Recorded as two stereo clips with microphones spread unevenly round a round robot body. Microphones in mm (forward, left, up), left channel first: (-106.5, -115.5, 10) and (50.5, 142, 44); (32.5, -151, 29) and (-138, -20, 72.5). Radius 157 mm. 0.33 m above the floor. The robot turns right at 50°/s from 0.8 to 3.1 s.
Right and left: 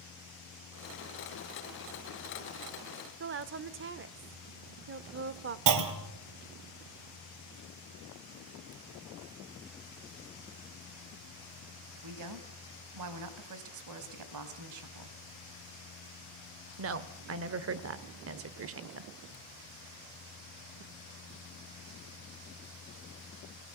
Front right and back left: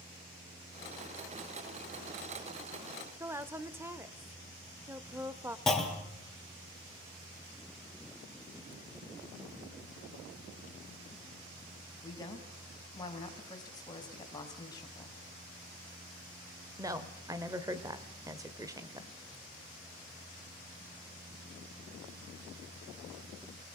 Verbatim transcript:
Go out on the terrace. Don't go far. We don't? Why, we're not the first explorers to get lost in the shuffle. No, I never heard that, answered Grushenka.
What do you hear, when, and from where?
3.2 s a woman speaking: 55° left, 1.0 m
5.7 s a clunk: 45° left, 2 m
11.9 s a woman speaking: 30° left, 2.5 m
16.8 s a woman speaking: 60° left, 1.3 m